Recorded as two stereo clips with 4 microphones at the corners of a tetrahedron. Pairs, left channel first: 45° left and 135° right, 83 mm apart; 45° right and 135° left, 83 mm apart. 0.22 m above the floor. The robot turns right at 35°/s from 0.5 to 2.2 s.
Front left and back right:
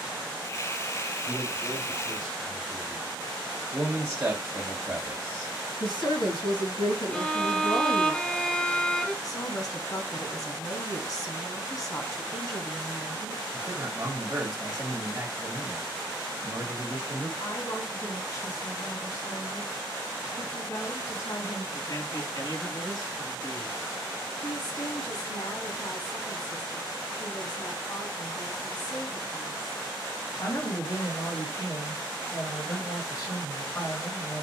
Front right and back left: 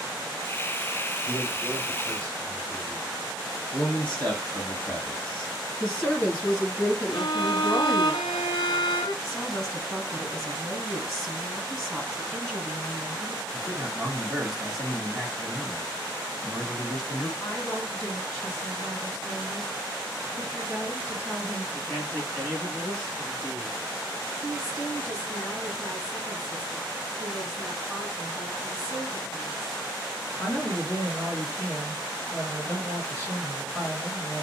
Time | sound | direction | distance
1.3 | a man speaking | 10° right | 3 m
3.7 | a man speaking | 110° right | 1.8 m
5.8 | a woman speaking | 35° left | 4 m
7.1 | a violin | 35° right | 0.6 m
9.2 | a woman speaking | 45° left | 2.0 m
13.5 | a man speaking | 125° right | 1.3 m
17.4 | a woman speaking | 5° left | 2.5 m
21.7 | a man speaking | 30° left | 3.5 m
24.4 | a woman speaking | 40° left | 3 m
30.4 | a man speaking | 10° left | 2.5 m